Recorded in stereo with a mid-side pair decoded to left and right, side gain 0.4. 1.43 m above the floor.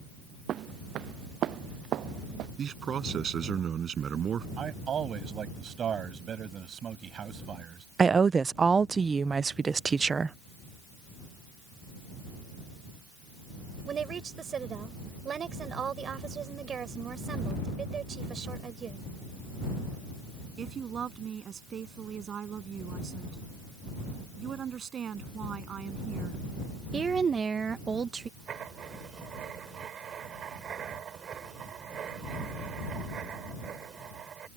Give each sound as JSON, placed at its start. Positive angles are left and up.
{"t": 0.5, "sound": "footsteps", "azimuth_deg": -70}
{"t": 2.6, "sound": "a man speaking", "azimuth_deg": -60}
{"t": 4.6, "sound": "a man speaking", "azimuth_deg": -60}
{"t": 8.0, "sound": "a woman speaking", "azimuth_deg": -35}
{"t": 13.9, "sound": "a woman speaking", "azimuth_deg": -55}
{"t": 20.6, "sound": "a woman speaking", "azimuth_deg": -60}
{"t": 26.9, "sound": "a woman speaking", "azimuth_deg": -45}
{"t": 28.4, "sound": "writing", "azimuth_deg": -60}